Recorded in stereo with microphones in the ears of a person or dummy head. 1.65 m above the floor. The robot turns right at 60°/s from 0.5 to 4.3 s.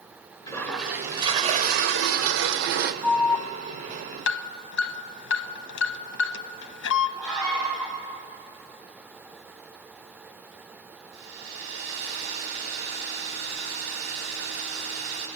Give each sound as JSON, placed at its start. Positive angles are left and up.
{"t": 0.5, "sound": "a toilet flushing", "azimuth_deg": 165, "distance_m": 1.0}
{"t": 3.0, "sound": "an alarm", "side_deg": 0, "distance_m": 0.7}
{"t": 7.2, "sound": "a scream", "side_deg": 10, "distance_m": 8.0}
{"t": 11.1, "sound": "a hair dryer", "side_deg": -60, "distance_m": 4.0}